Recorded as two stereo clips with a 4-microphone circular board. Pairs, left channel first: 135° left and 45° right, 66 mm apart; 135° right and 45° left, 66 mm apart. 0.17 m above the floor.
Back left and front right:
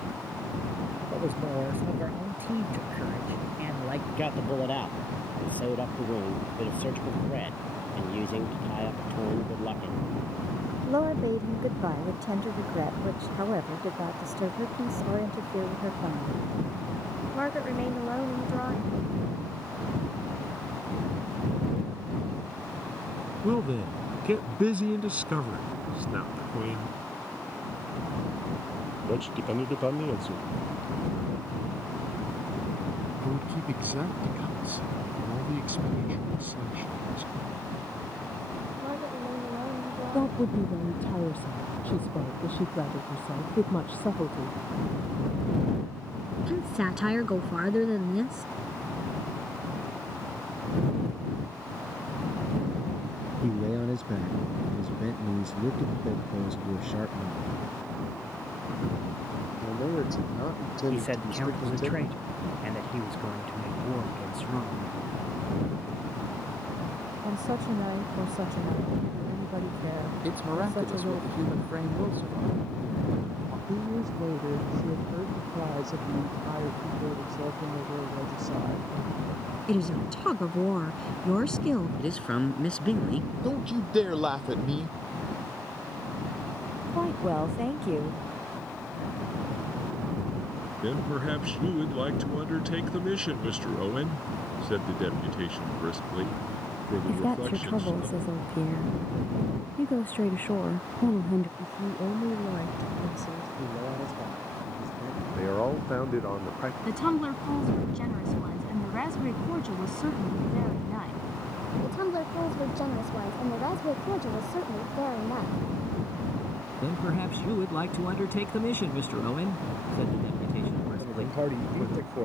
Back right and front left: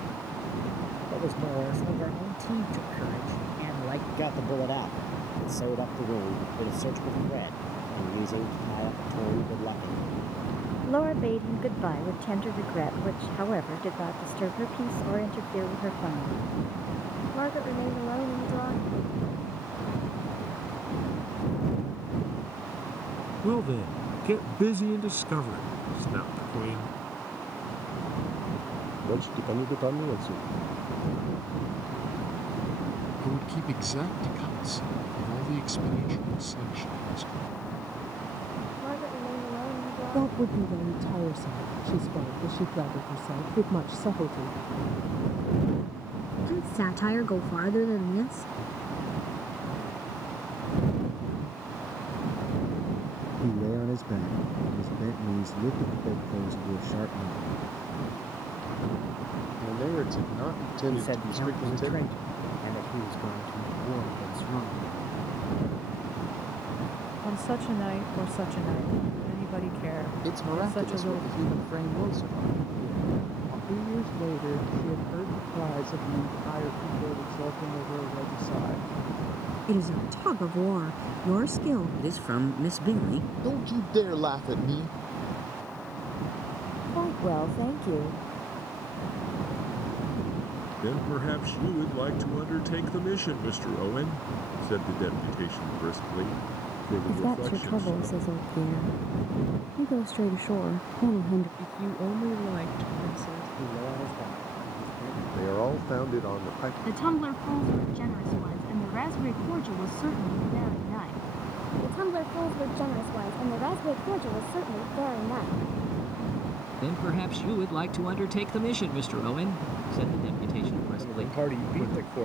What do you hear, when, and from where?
1.1 s a man speaking: 10° left
4.1 s a man speaking: 160° right
10.9 s a woman speaking: 65° right
17.3 s a woman speaking: 145° right
23.4 s a man speaking: 10° left
29.1 s a man speaking: 45° left
33.2 s a man speaking: 50° right
38.8 s a woman speaking: 35° right
40.1 s a woman speaking: 70° left
46.5 s a woman speaking: 125° right
53.4 s a man speaking: 35° left
59.6 s a man speaking: 120° left
60.9 s a man speaking: 140° right
67.2 s a woman speaking: 40° right
70.2 s a woman speaking: 15° left
73.7 s a woman speaking: 65° right
79.7 s a woman speaking: 60° left
82.0 s a man speaking: 65° left
83.4 s a man speaking: 35° left
86.9 s a woman speaking: 130° right
90.8 s a man speaking: 120° right
97.1 s a woman speaking: 165° right
101.6 s a woman speaking: 120° left
103.6 s a man speaking: 75° right
105.3 s a man speaking: 160° right
106.8 s a woman speaking: 170° right
111.8 s a woman speaking: 105° left
116.8 s a man speaking: 150° left
121.0 s a man speaking: 60° right